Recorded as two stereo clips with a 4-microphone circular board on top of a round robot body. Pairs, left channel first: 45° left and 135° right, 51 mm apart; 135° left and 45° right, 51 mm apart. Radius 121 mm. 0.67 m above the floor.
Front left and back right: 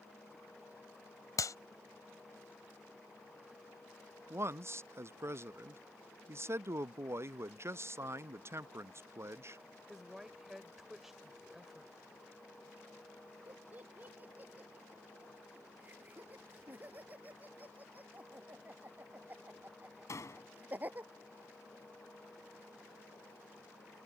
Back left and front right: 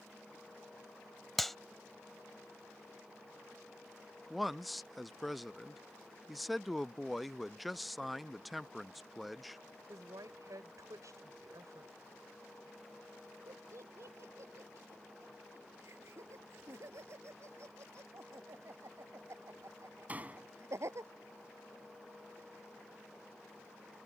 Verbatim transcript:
Once, as president, he said to a boy who had just signed the Temperance Pledge, his white head twitched with effort.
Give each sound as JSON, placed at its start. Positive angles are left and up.
{"t": 1.4, "sound": "a clap", "azimuth_deg": 45}
{"t": 4.3, "sound": "a man speaking", "azimuth_deg": -135}
{"t": 9.9, "sound": "a woman speaking", "azimuth_deg": -50}
{"t": 13.5, "sound": "laughter", "azimuth_deg": -80}
{"t": 20.1, "sound": "a door slam", "azimuth_deg": 15}